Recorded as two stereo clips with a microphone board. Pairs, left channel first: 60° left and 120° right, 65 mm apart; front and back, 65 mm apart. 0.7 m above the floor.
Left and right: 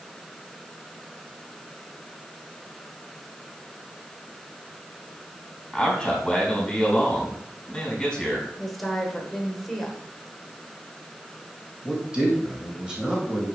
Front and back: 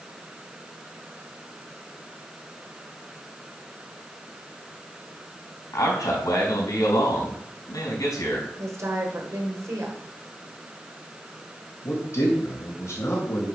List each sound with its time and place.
5.7 s a man speaking: 20° right, 4 m
8.6 s a woman speaking: 150° left, 2 m
11.8 s a man speaking: 45° right, 4 m